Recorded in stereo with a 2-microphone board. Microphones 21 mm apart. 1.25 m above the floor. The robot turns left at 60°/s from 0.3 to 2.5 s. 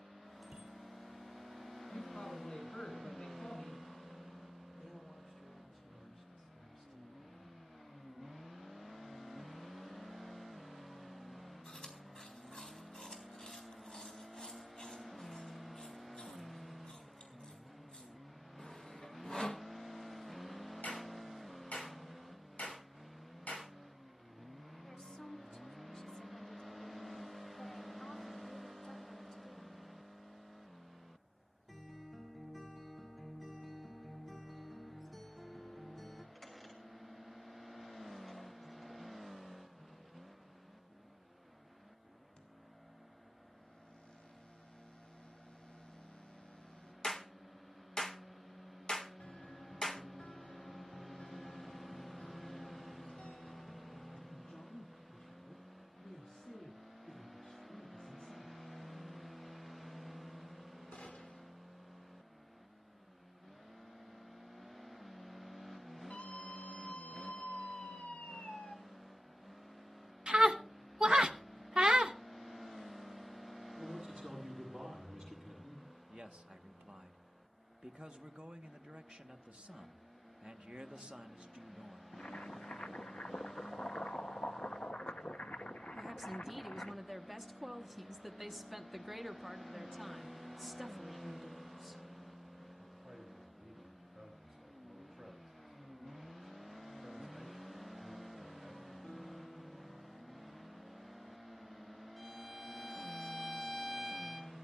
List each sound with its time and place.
0.4 s a bicycle bell: 80° right, 2.5 m; by 0.7 s 65° right (ahead or behind), 2.5 m
1.9 s a woman speaking: 80° left, 7 m; by 3.8 s 45° left, 7 m
4.8 s a man speaking: 20° left (ahead or behind), 3.5 m
11.7 s chewing: 40° left (ahead or behind), 3.5 m
18.6 s sawing: 50° left (ahead or behind), 0.9 m
20.8 s a clap: 85° left, 6.5 m
24.8 s a woman speaking: 35° left (ahead or behind), 1.3 m
31.7 s a guitar: 10° left (ahead or behind), 2.5 m
36.4 s a squeak: 20° left (ahead or behind), 6.5 m
42.4 s a microwave: 50° left (ahead or behind), 3 m
47.0 s a clap: 40° left (ahead or behind), 0.9 m
49.2 s a guitar: 70° left (ahead or behind), 2 m
54.3 s a man speaking: 55° left (ahead or behind), 2 m
60.9 s a gunshot: 75° left (ahead or behind), 2 m
66.1 s a scream: 80° left, 4.5 m
70.3 s a scream: 40° right (ahead or behind), 1.0 m
73.8 s a man speaking: 40° right (ahead or behind), 8.5 m
76.1 s a man speaking: 60° right (ahead or behind), 1.1 m
82.1 s boiling: 75° left (ahead or behind), 0.7 m
86.0 s a woman speaking: 20° right (ahead or behind), 1.0 m
92.8 s a man speaking: 35° right (ahead or behind), 5 m
99.0 s a guitar: 35° left (ahead or behind), 9 m
102.2 s a violin: 5° right (ahead or behind), 3 m